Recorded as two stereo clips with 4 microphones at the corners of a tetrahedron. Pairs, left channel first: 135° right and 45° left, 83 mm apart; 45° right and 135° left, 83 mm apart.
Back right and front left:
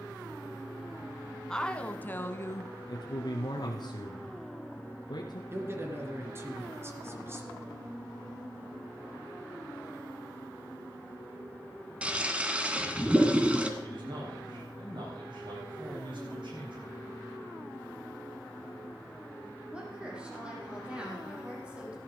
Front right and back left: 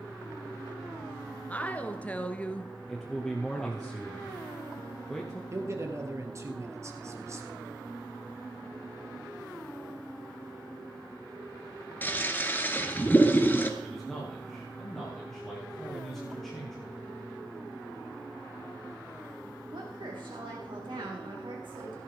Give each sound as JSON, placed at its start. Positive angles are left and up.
{"t": 1.5, "sound": "a woman speaking", "azimuth_deg": -65, "distance_m": 1.1}
{"t": 2.9, "sound": "a man speaking", "azimuth_deg": -135, "distance_m": 1.9}
{"t": 5.5, "sound": "a man speaking", "azimuth_deg": 95, "distance_m": 2.5}
{"t": 12.0, "sound": "a toilet flushing", "azimuth_deg": -10, "distance_m": 1.6}
{"t": 13.8, "sound": "a man speaking", "azimuth_deg": 40, "distance_m": 9.0}
{"t": 19.7, "sound": "a woman speaking", "azimuth_deg": 120, "distance_m": 5.5}